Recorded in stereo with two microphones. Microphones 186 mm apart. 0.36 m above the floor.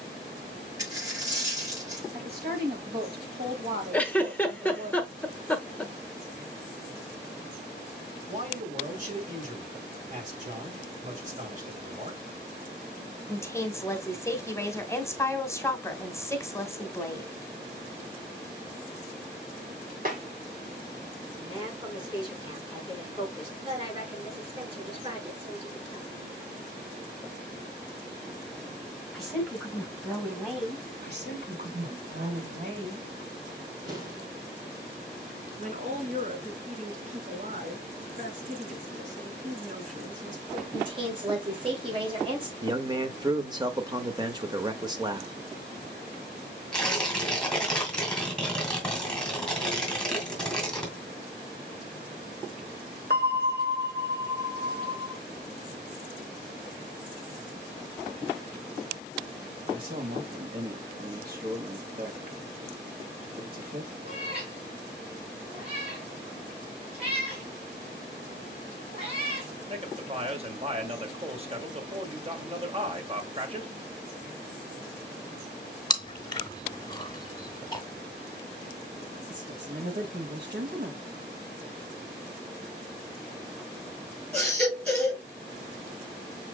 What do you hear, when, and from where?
0.8 s a dropped coin: 15° right (ahead or behind), 4.5 m
2.1 s a woman speaking: 55° right (ahead or behind), 1.9 m
3.9 s a giggle: 10° left (ahead or behind), 1.0 m
8.3 s a man speaking: 40° right (ahead or behind), 3 m
13.3 s a woman speaking: 15° left (ahead or behind), 1.2 m
20.1 s a snare drum: 50° right (ahead or behind), 1.7 m
21.4 s a woman speaking: 25° right (ahead or behind), 5 m
23.6 s a woman speaking: 30° right (ahead or behind), 5 m
29.1 s a woman speaking: centre (ahead or behind), 2.5 m
31.0 s a woman speaking: 55° right (ahead or behind), 2.5 m
33.9 s an explosion: 20° right (ahead or behind), 4.5 m
35.6 s a woman speaking: 45° right (ahead or behind), 2 m
40.7 s a woman speaking: 25° right (ahead or behind), 1.8 m
42.6 s a man speaking: 20° right (ahead or behind), 0.9 m
46.7 s tearing paper: 5° left (ahead or behind), 2.5 m
53.1 s a bell: 50° right (ahead or behind), 2.0 m
59.7 s a man speaking: 50° right (ahead or behind), 1.8 m
64.0 s a cat meowing: 30° right (ahead or behind), 3 m
69.7 s a man speaking: 30° right (ahead or behind), 1.3 m
75.9 s chewing: 25° left (ahead or behind), 1.1 m
79.3 s a woman speaking: 60° right (ahead or behind), 1.6 m
84.3 s a baby crying: 5° left (ahead or behind), 3.5 m